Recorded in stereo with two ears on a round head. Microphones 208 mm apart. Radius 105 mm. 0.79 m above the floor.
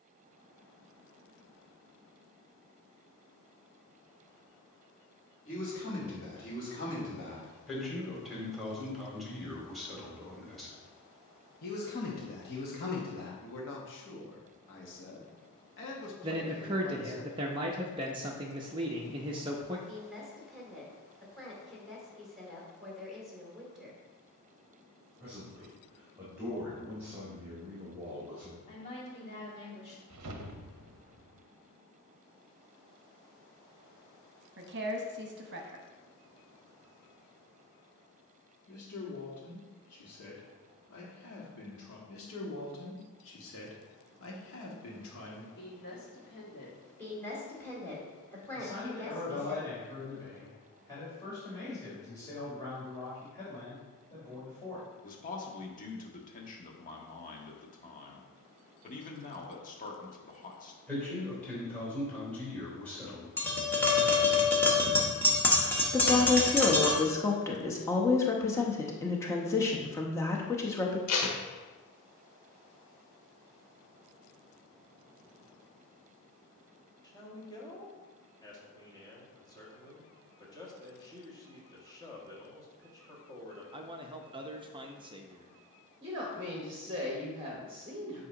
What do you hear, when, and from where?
5.5 s a man speaking: 35° left (ahead or behind), 2.5 m
7.7 s a man speaking: centre (ahead or behind), 1.9 m
11.6 s a man speaking: 45° left (ahead or behind), 1.2 m
13.4 s a man speaking: 55° left (ahead or behind), 1.3 m
16.2 s a man speaking: 20° right (ahead or behind), 0.5 m
19.9 s a woman speaking: centre (ahead or behind), 2.5 m
25.2 s a man speaking: 10° right (ahead or behind), 1.9 m
28.7 s a woman speaking: 25° left (ahead or behind), 1.7 m
30.1 s a whoosh: 70° right (ahead or behind), 0.6 m
34.6 s a woman speaking: 50° right (ahead or behind), 0.8 m
38.7 s a man speaking: 70° left (ahead or behind), 1.5 m
42.1 s a man speaking: 60° left (ahead or behind), 1.5 m
45.5 s a woman speaking: 45° left (ahead or behind), 2 m
47.0 s a woman speaking: 10° left (ahead or behind), 2 m
48.5 s a man speaking: 15° left (ahead or behind), 2.5 m
55.0 s a man speaking: 35° left (ahead or behind), 1.2 m
60.9 s a man speaking: 5° left (ahead or behind), 3 m
63.4 s tapping: 10° left (ahead or behind), 0.9 m
65.9 s a woman speaking: 10° left (ahead or behind), 0.8 m
71.1 s tape being pulled: 70° left (ahead or behind), 1.1 m
77.0 s a man speaking: 15° left (ahead or behind), 1.8 m
83.7 s a man speaking: 20° right (ahead or behind), 0.5 m
86.0 s a woman speaking: 20° right (ahead or behind), 0.9 m